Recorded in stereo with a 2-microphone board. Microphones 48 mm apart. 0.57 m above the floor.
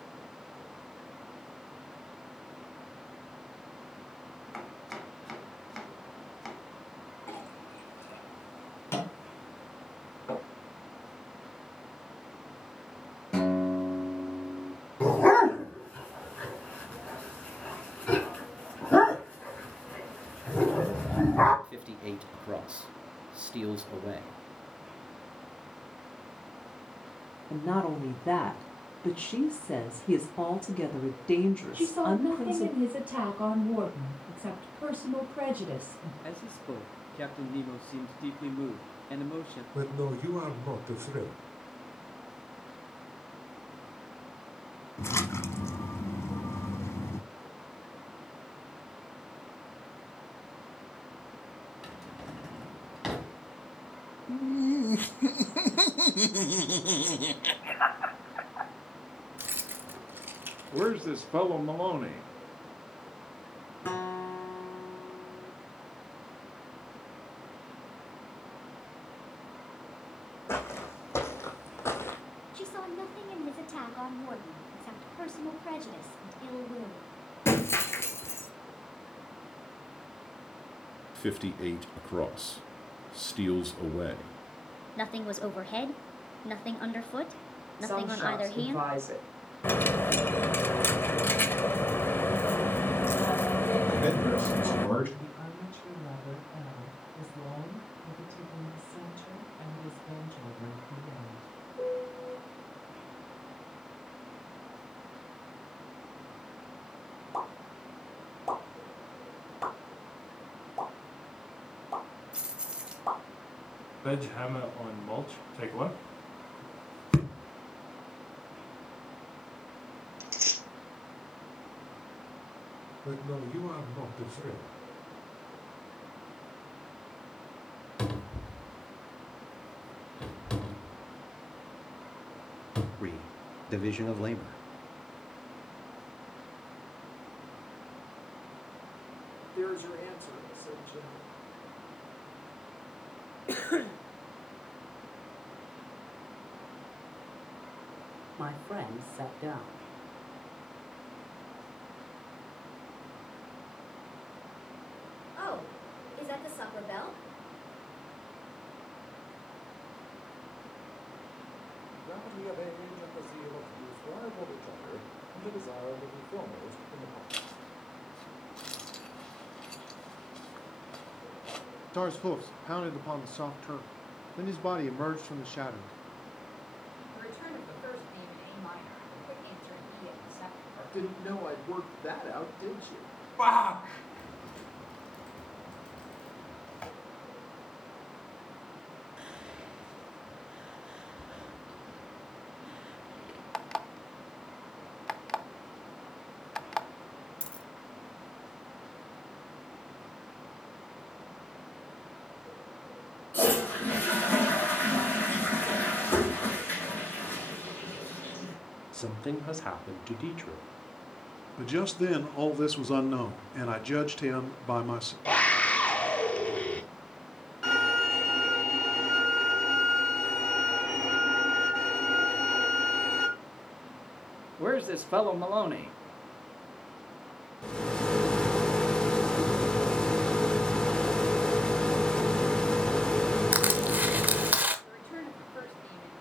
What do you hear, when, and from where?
4.5 s chopping: centre (ahead or behind), 1.6 m
7.3 s a clink: 60° left (ahead or behind), 3.5 m
13.3 s a guitar: 15° left (ahead or behind), 3 m
15.0 s a dog barking: 25° left (ahead or behind), 3 m
21.6 s a man speaking: 25° right (ahead or behind), 0.8 m
27.5 s a woman speaking: 25° left (ahead or behind), 0.9 m
31.7 s a woman speaking: 35° right (ahead or behind), 2.5 m
36.2 s a man speaking: 30° left (ahead or behind), 0.7 m
39.7 s a man speaking: 65° right (ahead or behind), 1.5 m
45.0 s a splash: 70° left (ahead or behind), 0.9 m
51.8 s a drawer: 10° right (ahead or behind), 2.5 m
54.3 s laughter: 40° left (ahead or behind), 0.8 m
59.4 s keys jangling: 50° right (ahead or behind), 0.8 m
60.7 s a man speaking: 25° right (ahead or behind), 0.7 m
63.9 s a guitar: 45° left (ahead or behind), 2 m
70.5 s footsteps: 55° left (ahead or behind), 1.7 m
72.5 s a woman speaking: 20° left (ahead or behind), 1.4 m
77.5 s breaking glass: 60° left (ahead or behind), 1.2 m
81.2 s a man speaking: 10° left (ahead or behind), 0.6 m
85.0 s a woman speaking: 25° left (ahead or behind), 0.7 m
87.8 s a woman speaking: 60° right (ahead or behind), 2.5 m
89.6 s a dropped coin: 45° left (ahead or behind), 0.6 m
93.9 s a man speaking: 40° left (ahead or behind), 4.5 m
95.2 s a woman speaking: 30° left (ahead or behind), 3 m
101.8 s a piano: 60° left (ahead or behind), 1.3 m
107.3 s a pop: 5° left (ahead or behind), 4.5 m
112.3 s keys jangling: 20° right (ahead or behind), 1.3 m
114.0 s hammering: 15° left (ahead or behind), 1.6 m
120.2 s tearing paper: 60° right (ahead or behind), 3 m
123.0 s a man speaking: 5° left (ahead or behind), 2 m
128.0 s a cupboard door: 15° left (ahead or behind), 1.0 m
133.0 s a man speaking: 15° left (ahead or behind), 0.7 m
139.6 s a woman speaking: 45° left (ahead or behind), 1.7 m
143.5 s a cough: 45° left (ahead or behind), 0.9 m
148.4 s a man speaking: 45° right (ahead or behind), 1.3 m
155.4 s a woman speaking: 40° left (ahead or behind), 2.5 m
161.9 s a man speaking: 55° left (ahead or behind), 1.9 m
167.3 s a zipper: 15° left (ahead or behind), 1.2 m
171.9 s a man speaking: 20° left (ahead or behind), 0.6 m
177.1 s a woman speaking: 50° left (ahead or behind), 4.5 m
180.9 s a woman speaking: 35° left (ahead or behind), 1.9 m
183.4 s a shout: 20° left (ahead or behind), 0.9 m
189.2 s whispering: 20° right (ahead or behind), 0.8 m
193.5 s an alarm clock: 15° left (ahead or behind), 0.6 m
197.4 s a dropped coin: 25° left (ahead or behind), 0.7 m
203.3 s a toilet flushing: 40° left (ahead or behind), 4 m
208.9 s a woman speaking: 15° left (ahead or behind), 1.0 m
211.6 s a man speaking: 10° left (ahead or behind), 0.8 m
215.2 s a scream: 30° left (ahead or behind), 0.9 m
217.6 s a violin: 10° left (ahead or behind), 2.5 m
224.6 s a man speaking: 30° right (ahead or behind), 1.0 m
227.6 s a rattle: 15° left (ahead or behind), 1.1 m
233.5 s crushing: 35° right (ahead or behind), 0.9 m
234.8 s a woman speaking: 35° left (ahead or behind), 1.7 m